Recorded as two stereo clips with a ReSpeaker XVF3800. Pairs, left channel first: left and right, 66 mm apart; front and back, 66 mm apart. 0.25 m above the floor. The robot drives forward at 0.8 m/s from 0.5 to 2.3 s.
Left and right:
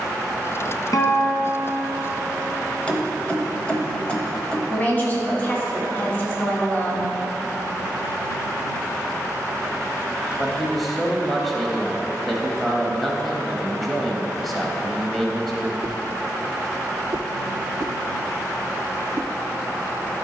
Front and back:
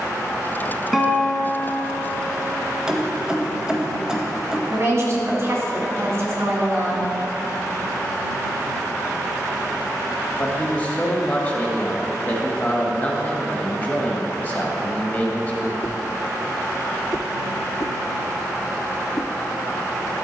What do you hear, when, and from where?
0.9 s a guitar: 85° left, 1.1 m; by 2.1 s 130° left, 1.4 m
2.9 s keys jangling: 120° left, 0.8 m
4.7 s a woman speaking: 150° left, 2 m
10.3 s a man speaking: 5° left, 1.1 m
15.8 s a whoosh: 40° right, 0.6 m